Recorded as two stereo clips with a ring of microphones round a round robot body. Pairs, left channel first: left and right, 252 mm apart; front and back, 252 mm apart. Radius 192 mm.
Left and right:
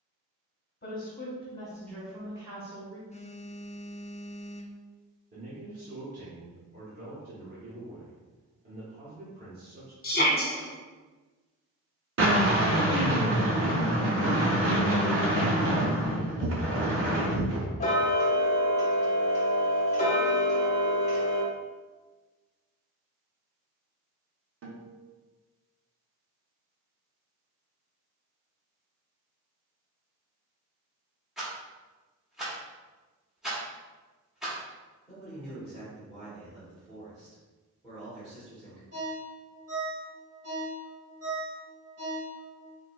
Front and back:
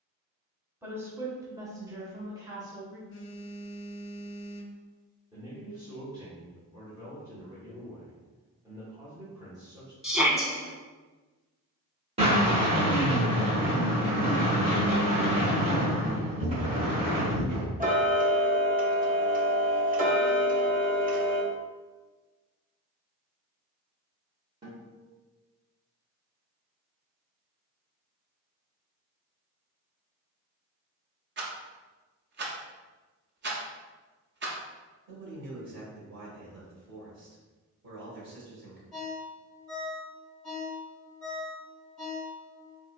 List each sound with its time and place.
0.8 s a woman speaking: 105° left, 1.2 m; by 3.0 s 115° right, 1.1 m
3.1 s a phone buzzing: 30° left, 0.6 m
5.3 s a man speaking: 115° right, 1.0 m
10.0 s a shout: 95° left, 1.5 m
12.2 s a drill: 115° right, 0.9 m
17.8 s ticking: 140° left, 0.8 m
24.6 s a guitar: 110° right, 0.8 m
31.4 s a rattle: straight behind, 0.9 m
35.1 s a man speaking: 175° left, 1.5 m
38.9 s a ringtone: 85° right, 1.5 m